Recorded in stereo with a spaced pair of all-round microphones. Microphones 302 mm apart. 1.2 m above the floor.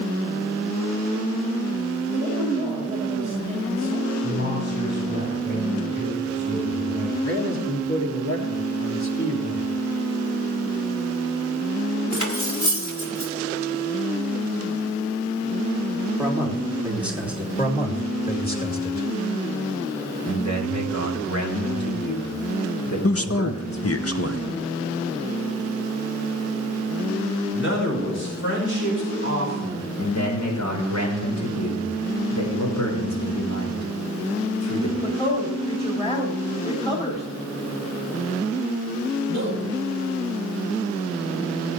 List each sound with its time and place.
2.1 s a woman speaking: 10° right (ahead or behind), 6 m
4.2 s a man speaking: 20° right (ahead or behind), 8 m
7.2 s a man speaking: 65° left (ahead or behind), 3.5 m
12.1 s cutlery clinking: 65° left (ahead or behind), 2 m
16.2 s a man speaking: 5° right (ahead or behind), 3.5 m
17.6 s a man speaking: 30° left (ahead or behind), 2.5 m
20.3 s a man speaking: 65° left (ahead or behind), 2 m
23.0 s a man speaking: 50° left (ahead or behind), 0.9 m
27.5 s a man speaking: 40° left (ahead or behind), 5 m
30.0 s a man speaking: 70° left (ahead or behind), 4.5 m
35.0 s a woman speaking: 20° left (ahead or behind), 2 m
39.3 s a man speaking: 85° left, 6 m